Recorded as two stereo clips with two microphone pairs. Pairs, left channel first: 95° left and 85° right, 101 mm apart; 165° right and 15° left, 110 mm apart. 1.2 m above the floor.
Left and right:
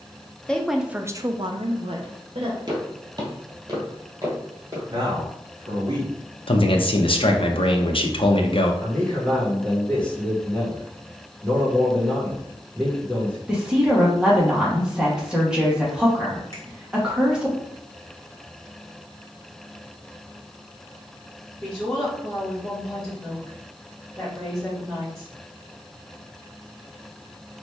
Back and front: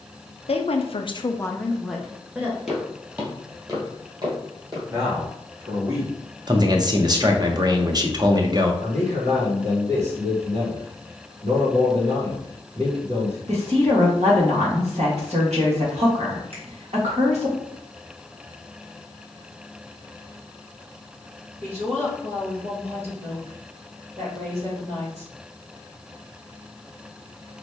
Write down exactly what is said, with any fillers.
They went first for water and wood. Now, for a week. Something had seemed to strike my brain when she told me to go. A weaker land than this lived never, nor a more than none. The cedar of Lebanon, said Sir Joseph Hooker, occurs of... These all up below with one point of milk that raised overnight.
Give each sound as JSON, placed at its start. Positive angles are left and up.
{"t": 0.5, "sound": "a woman speaking", "azimuth_deg": 180, "distance_m": 0.7}
{"t": 2.7, "sound": "footsteps", "azimuth_deg": -65, "distance_m": 1.6}
{"t": 4.9, "sound": "a man speaking", "azimuth_deg": -35, "distance_m": 2.5}
{"t": 6.5, "sound": "a man speaking", "azimuth_deg": 70, "distance_m": 0.7}
{"t": 8.8, "sound": "a man speaking", "azimuth_deg": 20, "distance_m": 2.0}
{"t": 13.5, "sound": "a woman speaking", "azimuth_deg": -5, "distance_m": 1.6}
{"t": 16.5, "sound": "a finger snap", "azimuth_deg": 45, "distance_m": 1.8}
{"t": 21.6, "sound": "a woman speaking", "azimuth_deg": 10, "distance_m": 2.0}